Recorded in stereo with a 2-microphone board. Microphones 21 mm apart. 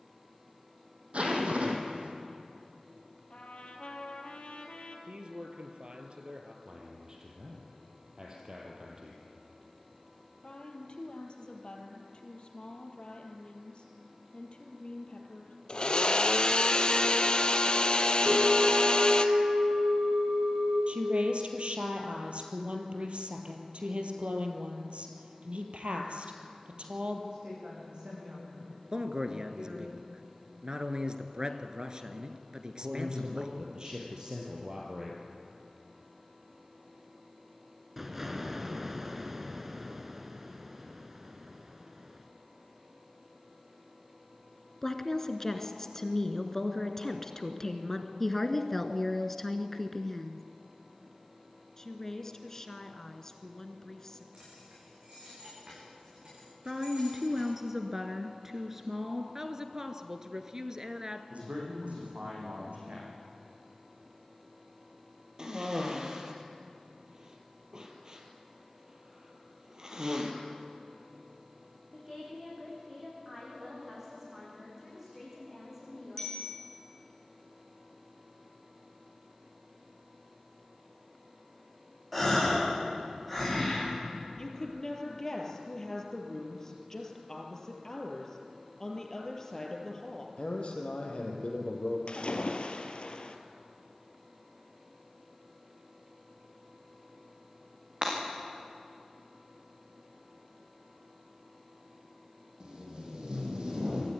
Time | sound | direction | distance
1.1 | a zipper | 75° right (ahead or behind) | 3 m
3.3 | a trumpet | 60° left (ahead or behind) | 2.5 m
5.1 | a man speaking | 55° right (ahead or behind) | 2 m
6.7 | a man speaking | 35° right (ahead or behind) | 3 m
10.4 | a woman speaking | 50° left (ahead or behind) | 3 m
15.7 | a blender | 45° left (ahead or behind) | 1.1 m
18.2 | a bell | 55° right (ahead or behind) | 9.5 m
20.9 | a woman speaking | 60° right (ahead or behind) | 3 m
27.3 | a woman speaking | 45° right (ahead or behind) | 7.5 m
28.9 | a man speaking | 35° right (ahead or behind) | 1.4 m
32.8 | a man speaking | 35° right (ahead or behind) | 2.5 m
38.0 | an explosion | 15° right (ahead or behind) | 1.5 m
44.8 | a woman speaking | 20° left (ahead or behind) | 1.5 m
48.2 | a woman speaking | 10° left (ahead or behind) | 1.1 m
51.8 | a woman speaking | 25° left (ahead or behind) | 1.5 m
54.3 | keys jangling | 40° right (ahead or behind) | 8.5 m
56.6 | a woman speaking | 15° right (ahead or behind) | 1.2 m
59.4 | a woman speaking | 25° right (ahead or behind) | 1.3 m
61.3 | a man speaking | 80° right | 8 m
65.4 | a cough | 30° right (ahead or behind) | 3.5 m
71.9 | a woman speaking | 15° right (ahead or behind) | 7 m
73.2 | a woman speaking | 15° right (ahead or behind) | 9.5 m
76.2 | a bicycle bell | 25° left (ahead or behind) | 5 m
82.1 | a gasp | centre (ahead or behind) | 7 m
84.4 | a woman speaking | 20° left (ahead or behind) | 3 m
90.4 | a man speaking | 60° left (ahead or behind) | 4 m
92.1 | a splash | 55° left (ahead or behind) | 1.7 m
98.0 | breaking glass | 45° right (ahead or behind) | 6.5 m
102.6 | tape being pulled | 40° right (ahead or behind) | 4 m